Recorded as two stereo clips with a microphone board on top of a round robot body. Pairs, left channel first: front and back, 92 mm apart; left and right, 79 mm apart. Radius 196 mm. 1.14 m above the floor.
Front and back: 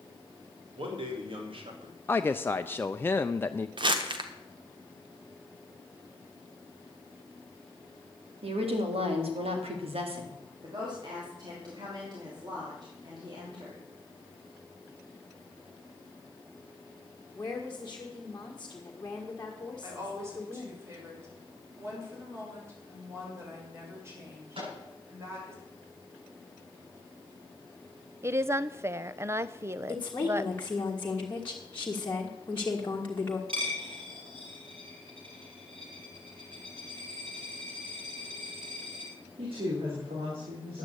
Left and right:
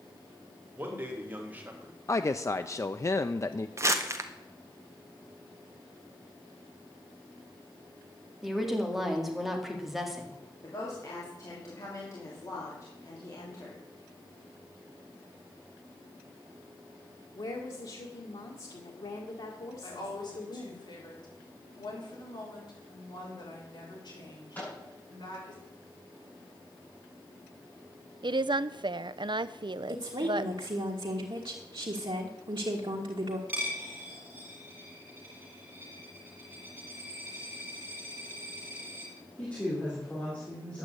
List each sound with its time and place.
0.8 s a man speaking: 155° right, 4 m; by 2.0 s 165° right, 2.5 m
2.1 s a woman speaking: 55° left, 0.7 m
3.8 s crumpling: 145° right, 1.0 m
8.4 s a woman speaking: straight behind, 2.5 m
10.6 s a woman speaking: 140° left, 3 m
17.4 s a woman speaking: 70° left, 1.8 m
19.8 s a woman speaking: 120° left, 6 m
24.6 s a microwave: 160° left, 9 m
28.2 s a woman speaking: 120° right, 0.5 m
29.9 s a woman speaking: 70° right, 1.5 m
33.5 s a dropped coin: 160° right, 4 m
39.4 s a woman speaking: 165° left, 4 m